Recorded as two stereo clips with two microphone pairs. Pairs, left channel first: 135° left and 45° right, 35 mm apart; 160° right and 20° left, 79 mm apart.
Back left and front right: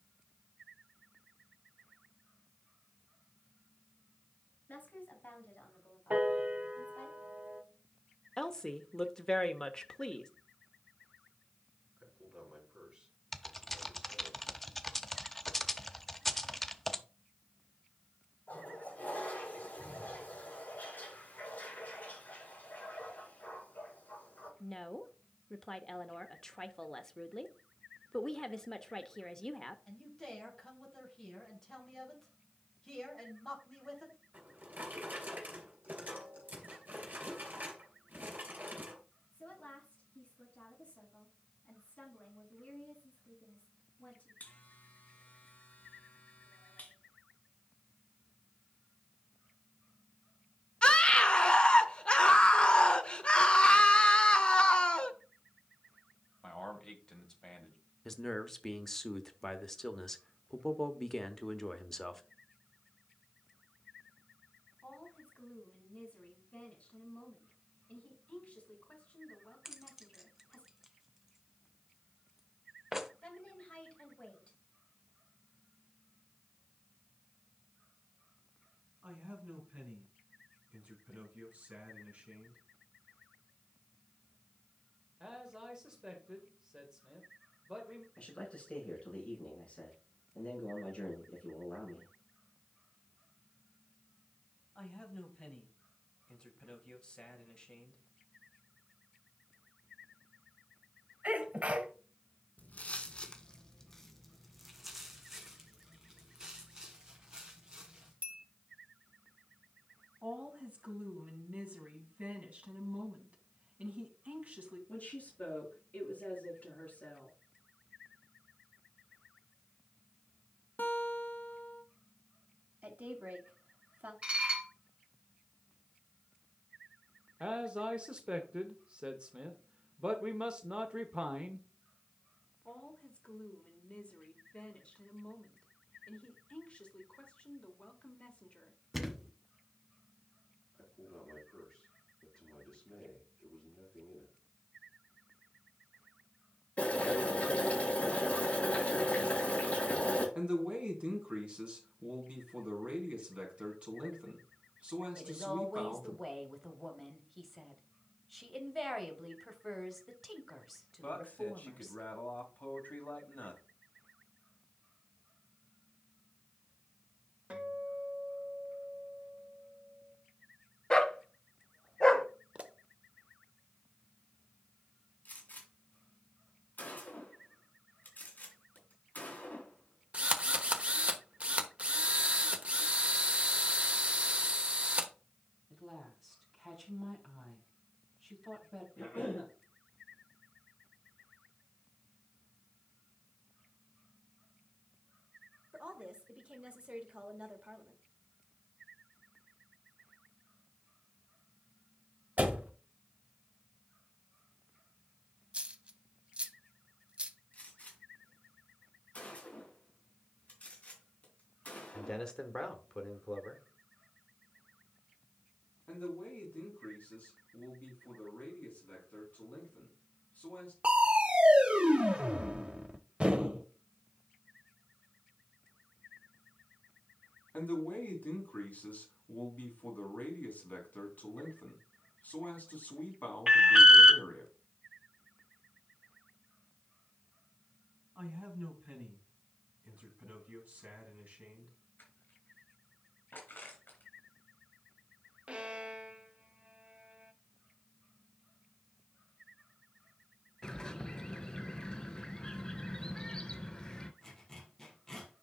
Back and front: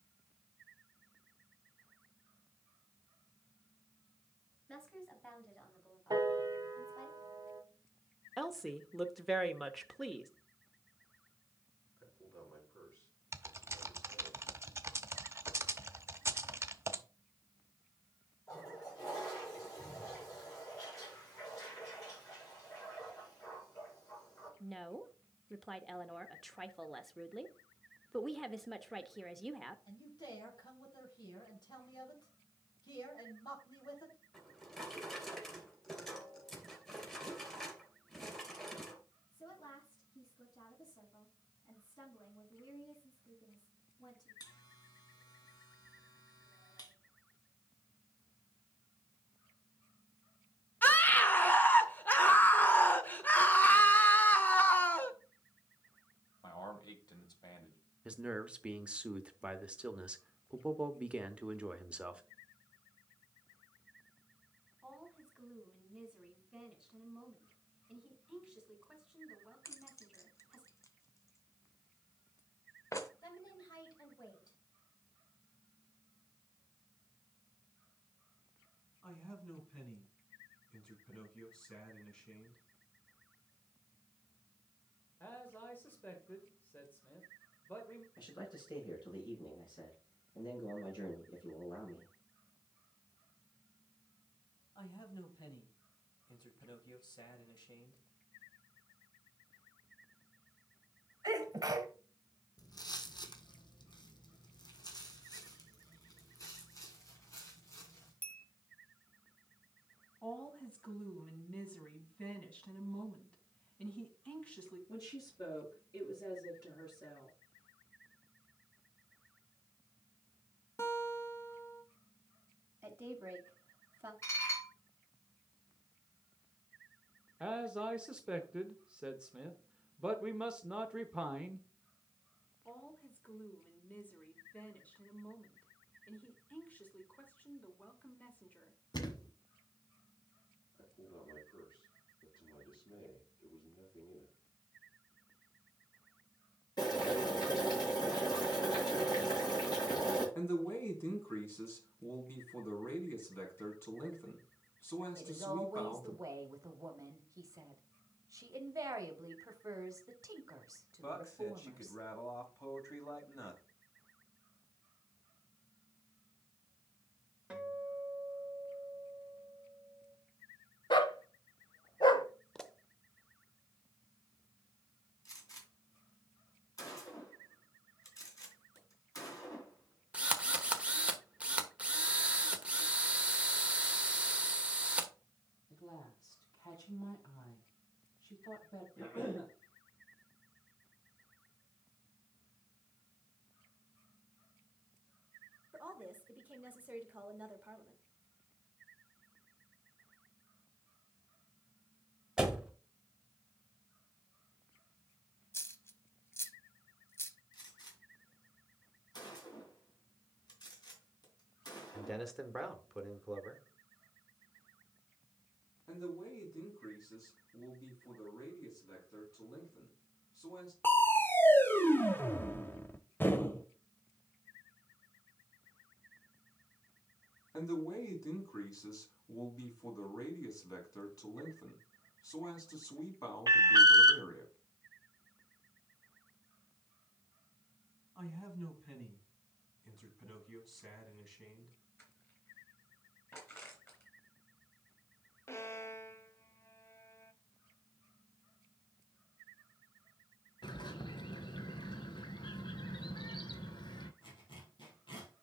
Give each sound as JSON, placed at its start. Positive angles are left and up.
{"t": 4.7, "sound": "a woman speaking", "azimuth_deg": 130, "distance_m": 3.0}
{"t": 6.1, "sound": "a piano", "azimuth_deg": -15, "distance_m": 1.5}
{"t": 8.4, "sound": "a woman speaking", "azimuth_deg": 115, "distance_m": 0.8}
{"t": 12.0, "sound": "a man speaking", "azimuth_deg": -105, "distance_m": 4.5}
{"t": 13.3, "sound": "typing on a keyboard", "azimuth_deg": 55, "distance_m": 0.7}
{"t": 18.5, "sound": "a toilet flushing", "azimuth_deg": 155, "distance_m": 7.0}
{"t": 24.6, "sound": "a woman speaking", "azimuth_deg": 120, "distance_m": 0.8}
{"t": 29.9, "sound": "a man speaking", "azimuth_deg": -155, "distance_m": 3.0}
{"t": 34.3, "sound": "a drawer", "azimuth_deg": -75, "distance_m": 3.0}
{"t": 39.3, "sound": "a woman speaking", "azimuth_deg": 175, "distance_m": 5.5}
{"t": 44.4, "sound": "a buzzer", "azimuth_deg": 165, "distance_m": 1.7}
{"t": 50.8, "sound": "a scream", "azimuth_deg": 150, "distance_m": 1.0}
{"t": 56.4, "sound": "a man speaking", "azimuth_deg": -160, "distance_m": 2.0}
{"t": 58.0, "sound": "a man speaking", "azimuth_deg": 75, "distance_m": 0.9}
{"t": 64.8, "sound": "a woman speaking", "azimuth_deg": 115, "distance_m": 1.9}
{"t": 69.7, "sound": "keys jangling", "azimuth_deg": -125, "distance_m": 1.0}
{"t": 73.2, "sound": "a woman speaking", "azimuth_deg": -175, "distance_m": 3.0}
{"t": 79.0, "sound": "a man speaking", "azimuth_deg": -80, "distance_m": 3.5}
{"t": 85.2, "sound": "a man speaking", "azimuth_deg": -105, "distance_m": 1.8}
{"t": 88.2, "sound": "a man speaking", "azimuth_deg": -175, "distance_m": 5.5}
{"t": 94.8, "sound": "a man speaking", "azimuth_deg": -170, "distance_m": 2.0}
{"t": 101.2, "sound": "a sneeze", "azimuth_deg": -10, "distance_m": 1.8}
{"t": 102.6, "sound": "footsteps", "azimuth_deg": 165, "distance_m": 1.1}
{"t": 108.2, "sound": "a bell", "azimuth_deg": -90, "distance_m": 0.7}
{"t": 110.2, "sound": "a woman speaking", "azimuth_deg": -85, "distance_m": 2.5}
{"t": 114.9, "sound": "a woman speaking", "azimuth_deg": 170, "distance_m": 7.5}
{"t": 120.8, "sound": "a guitar", "azimuth_deg": 145, "distance_m": 0.9}
{"t": 122.8, "sound": "a woman speaking", "azimuth_deg": -40, "distance_m": 2.0}
{"t": 124.2, "sound": "dishes clattering", "azimuth_deg": -105, "distance_m": 2.5}
{"t": 127.4, "sound": "a man speaking", "azimuth_deg": -45, "distance_m": 0.9}
{"t": 132.7, "sound": "a woman speaking", "azimuth_deg": 145, "distance_m": 1.6}
{"t": 138.9, "sound": "a thud", "azimuth_deg": -135, "distance_m": 1.1}
{"t": 140.7, "sound": "a man speaking", "azimuth_deg": -165, "distance_m": 5.0}
{"t": 146.8, "sound": "boiling", "azimuth_deg": 175, "distance_m": 6.5}
{"t": 150.3, "sound": "a man speaking", "azimuth_deg": -100, "distance_m": 3.5}
{"t": 155.2, "sound": "a woman speaking", "azimuth_deg": 40, "distance_m": 1.2}
{"t": 161.0, "sound": "a man speaking", "azimuth_deg": 155, "distance_m": 2.0}
{"t": 167.5, "sound": "a guitar", "azimuth_deg": -50, "distance_m": 1.6}
{"t": 170.9, "sound": "a dog barking", "azimuth_deg": -165, "distance_m": 0.8}
{"t": 172.6, "sound": "a pop", "azimuth_deg": -80, "distance_m": 0.7}
{"t": 175.2, "sound": "a gunshot", "azimuth_deg": 160, "distance_m": 3.0}
{"t": 180.1, "sound": "a drill", "azimuth_deg": -45, "distance_m": 1.1}
{"t": 185.7, "sound": "a woman speaking", "azimuth_deg": -135, "distance_m": 3.0}
{"t": 189.0, "sound": "a cough", "azimuth_deg": 140, "distance_m": 6.5}
{"t": 195.7, "sound": "a woman speaking", "azimuth_deg": -35, "distance_m": 1.6}
{"t": 202.4, "sound": "a door slam", "azimuth_deg": -60, "distance_m": 1.5}
{"t": 205.5, "sound": "a dropped coin", "azimuth_deg": -105, "distance_m": 0.7}
{"t": 207.5, "sound": "a gunshot", "azimuth_deg": 175, "distance_m": 3.5}
{"t": 211.9, "sound": "a man speaking", "azimuth_deg": 115, "distance_m": 1.5}
{"t": 215.9, "sound": "a man speaking", "azimuth_deg": 165, "distance_m": 4.5}
{"t": 220.8, "sound": "crushing", "azimuth_deg": -100, "distance_m": 0.8}
{"t": 227.5, "sound": "a man speaking", "azimuth_deg": 160, "distance_m": 3.0}
{"t": 233.5, "sound": "an alarm", "azimuth_deg": 15, "distance_m": 1.0}
{"t": 238.2, "sound": "a man speaking", "azimuth_deg": -75, "distance_m": 3.0}
{"t": 242.0, "sound": "crushing", "azimuth_deg": 140, "distance_m": 3.5}
{"t": 245.5, "sound": "a violin", "azimuth_deg": -105, "distance_m": 0.5}
{"t": 250.6, "sound": "a bird", "azimuth_deg": -165, "distance_m": 0.9}
{"t": 254.2, "sound": "a zipper", "azimuth_deg": -155, "distance_m": 3.5}